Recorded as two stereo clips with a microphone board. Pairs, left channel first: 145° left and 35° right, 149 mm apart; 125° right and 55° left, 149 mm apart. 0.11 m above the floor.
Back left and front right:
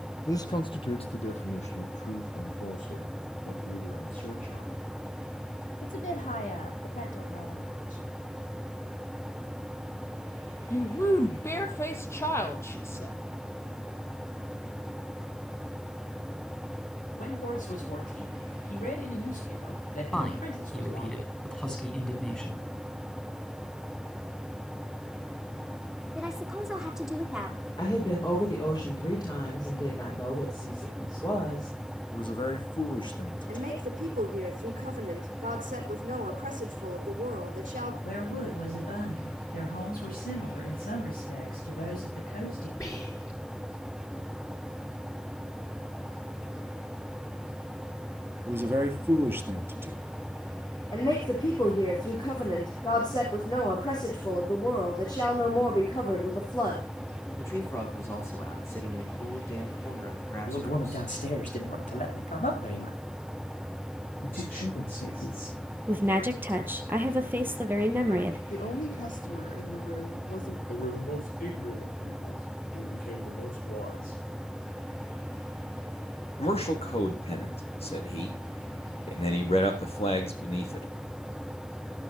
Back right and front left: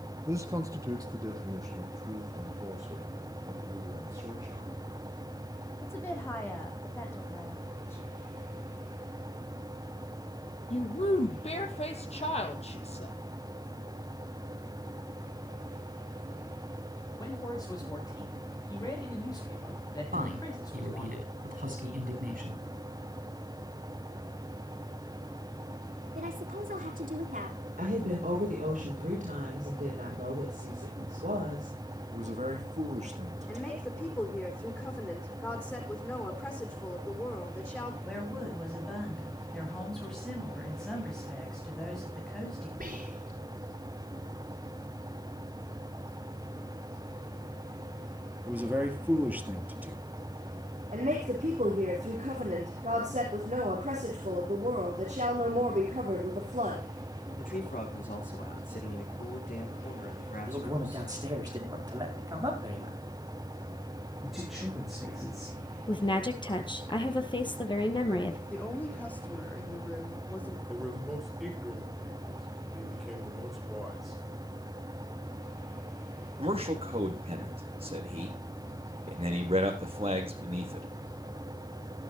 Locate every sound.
0.3 s a man speaking: 105° left, 1.2 m; by 4.7 s 120° left, 5 m
5.8 s a woman speaking: 165° left, 3.5 m
10.7 s a woman speaking: 150° right, 2 m
17.1 s a man speaking: 170° left, 8 m
20.1 s a woman speaking: 60° left, 6 m
26.1 s a woman speaking: 50° left, 3.5 m
27.8 s a woman speaking: 85° left, 7 m
32.1 s a man speaking: 90° left, 3.5 m
33.5 s a woman speaking: 55° right, 3.5 m
38.0 s a woman speaking: 150° left, 9 m
42.8 s whispering: 75° left, 7.5 m
48.5 s a man speaking: straight ahead, 1.7 m
50.9 s a woman speaking: 85° left, 3.5 m
57.4 s a man speaking: 145° right, 5 m
60.5 s a man speaking: 115° left, 4.5 m
64.2 s a man speaking: 145° left, 4 m
65.9 s a woman speaking: 100° right, 1.6 m
68.5 s a woman speaking: 155° left, 3.5 m
70.7 s a man speaking: 145° left, 5.5 m
76.4 s a man speaking: 100° left, 3.5 m